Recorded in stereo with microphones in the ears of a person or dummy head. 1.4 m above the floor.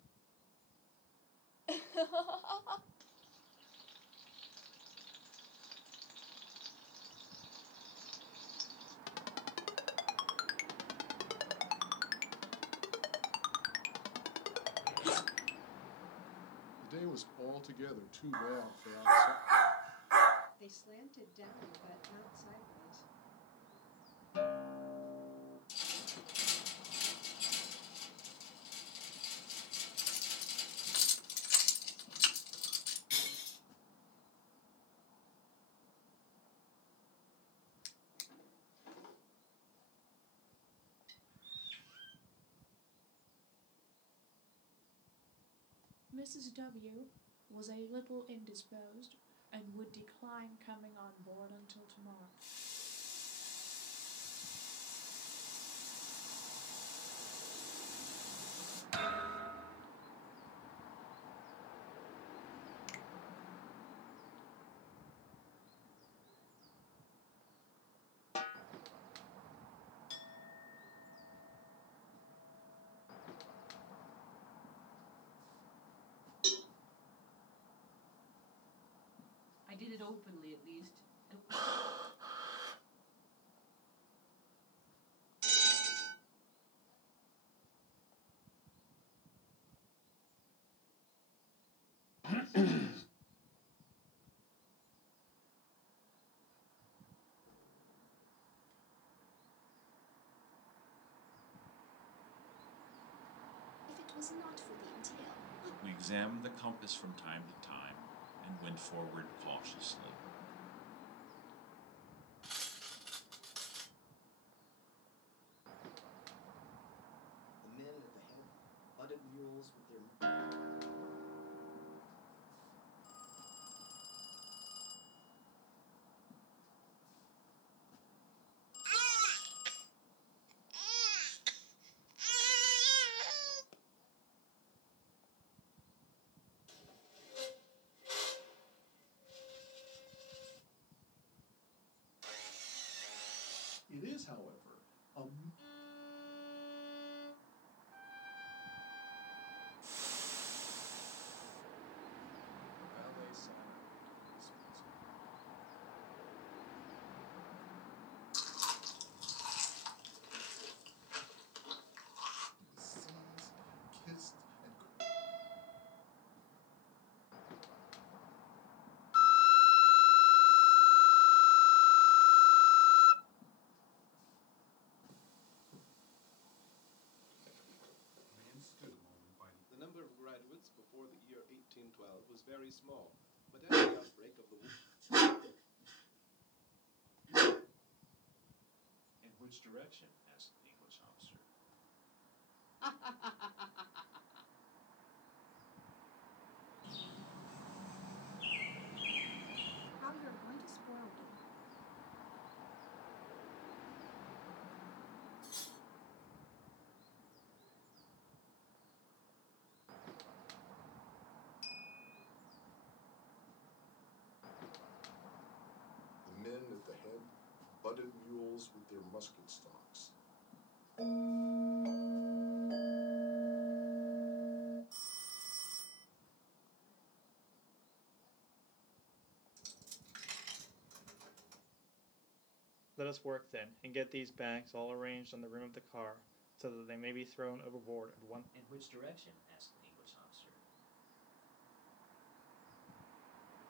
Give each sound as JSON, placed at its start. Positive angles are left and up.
{"t": 1.7, "sound": "laughter", "side_deg": 15, "distance_m": 0.8}
{"t": 3.0, "sound": "frying", "side_deg": 5, "distance_m": 1.4}
{"t": 9.1, "sound": "a ringtone", "side_deg": 65, "distance_m": 0.6}
{"t": 14.7, "sound": "a zipper", "side_deg": 45, "distance_m": 0.5}
{"t": 16.8, "sound": "a man speaking", "side_deg": 75, "distance_m": 0.7}
{"t": 18.3, "sound": "a dog barking", "side_deg": -55, "distance_m": 1.6}
{"t": 20.6, "sound": "a woman speaking", "side_deg": 50, "distance_m": 2.5}
{"t": 24.3, "sound": "a guitar", "side_deg": 70, "distance_m": 1.5}
{"t": 25.7, "sound": "a rattle", "side_deg": 70, "distance_m": 2.5}
{"t": 30.0, "sound": "keys jangling", "side_deg": 60, "distance_m": 3.5}
{"t": 33.1, "sound": "breaking glass", "side_deg": 45, "distance_m": 3.0}
{"t": 37.9, "sound": "a drawer", "side_deg": 65, "distance_m": 2.5}
{"t": 41.1, "sound": "a bird", "side_deg": -20, "distance_m": 1.7}
{"t": 46.1, "sound": "a woman speaking", "side_deg": -55, "distance_m": 0.9}
{"t": 52.4, "sound": "a running tap", "side_deg": 45, "distance_m": 1.9}
{"t": 58.9, "sound": "a thud", "side_deg": -55, "distance_m": 3.5}
{"t": 62.9, "sound": "a finger snap", "side_deg": 70, "distance_m": 1.1}
{"t": 68.3, "sound": "a snare drum", "side_deg": 30, "distance_m": 1.2}
{"t": 70.1, "sound": "a clink", "side_deg": 75, "distance_m": 3.5}
{"t": 76.4, "sound": "a cowbell", "side_deg": -50, "distance_m": 2.5}
{"t": 79.7, "sound": "a woman speaking", "side_deg": -5, "distance_m": 3.0}
{"t": 81.5, "sound": "breathing", "side_deg": -20, "distance_m": 0.8}
{"t": 85.4, "sound": "a bell", "side_deg": -60, "distance_m": 3.0}
{"t": 92.2, "sound": "throat clearing", "side_deg": 35, "distance_m": 1.3}
{"t": 97.5, "sound": "a splash", "side_deg": 80, "distance_m": 3.5}
{"t": 103.9, "sound": "a woman speaking", "side_deg": -60, "distance_m": 1.6}
{"t": 105.8, "sound": "a man speaking", "side_deg": -75, "distance_m": 1.3}
{"t": 112.4, "sound": "cutlery clinking", "side_deg": 0, "distance_m": 1.1}
{"t": 117.6, "sound": "a man speaking", "side_deg": 70, "distance_m": 2.0}
{"t": 120.2, "sound": "a guitar", "side_deg": -60, "distance_m": 0.9}
{"t": 123.0, "sound": "a phone ringing", "side_deg": 85, "distance_m": 4.0}
{"t": 128.8, "sound": "a baby crying", "side_deg": -30, "distance_m": 0.5}
{"t": 133.7, "sound": "a pop", "side_deg": 65, "distance_m": 1.0}
{"t": 136.7, "sound": "a squeak", "side_deg": 35, "distance_m": 1.9}
{"t": 142.2, "sound": "sawing", "side_deg": -55, "distance_m": 1.5}
{"t": 143.9, "sound": "a man speaking", "side_deg": 35, "distance_m": 1.3}
{"t": 145.6, "sound": "a violin", "side_deg": 50, "distance_m": 1.2}
{"t": 147.9, "sound": "a trumpet", "side_deg": -20, "distance_m": 3.0}
{"t": 149.8, "sound": "frying", "side_deg": -15, "distance_m": 0.5}
{"t": 152.9, "sound": "a man speaking", "side_deg": -85, "distance_m": 1.1}
{"t": 158.3, "sound": "chewing", "side_deg": 85, "distance_m": 2.0}
{"t": 162.6, "sound": "a man speaking", "side_deg": -65, "distance_m": 2.0}
{"t": 165.0, "sound": "a piano", "side_deg": -40, "distance_m": 0.5}
{"t": 169.1, "sound": "a flute", "side_deg": 70, "distance_m": 0.5}
{"t": 175.1, "sound": "cutlery clinking", "side_deg": -50, "distance_m": 3.0}
{"t": 178.3, "sound": "a man speaking", "side_deg": -30, "distance_m": 4.0}
{"t": 179.7, "sound": "a man speaking", "side_deg": 55, "distance_m": 1.2}
{"t": 183.7, "sound": "a dog barking", "side_deg": -20, "distance_m": 3.5}
{"t": 189.2, "sound": "a man speaking", "side_deg": -25, "distance_m": 2.5}
{"t": 192.8, "sound": "laughter", "side_deg": 75, "distance_m": 2.5}
{"t": 196.8, "sound": "a bird", "side_deg": 55, "distance_m": 1.3}
{"t": 200.0, "sound": "a woman speaking", "side_deg": 55, "distance_m": 1.4}
{"t": 205.4, "sound": "cutlery clinking", "side_deg": 15, "distance_m": 1.9}
{"t": 211.6, "sound": "a clink", "side_deg": 55, "distance_m": 2.5}
{"t": 216.2, "sound": "a man speaking", "side_deg": 85, "distance_m": 4.0}
{"t": 221.0, "sound": "a bell", "side_deg": 10, "distance_m": 2.5}
{"t": 224.9, "sound": "a phone ringing", "side_deg": -20, "distance_m": 1.4}
{"t": 229.6, "sound": "a dropped coin", "side_deg": -40, "distance_m": 2.5}
{"t": 233.0, "sound": "a man speaking", "side_deg": -5, "distance_m": 0.6}
{"t": 238.5, "sound": "a man speaking", "side_deg": -60, "distance_m": 3.0}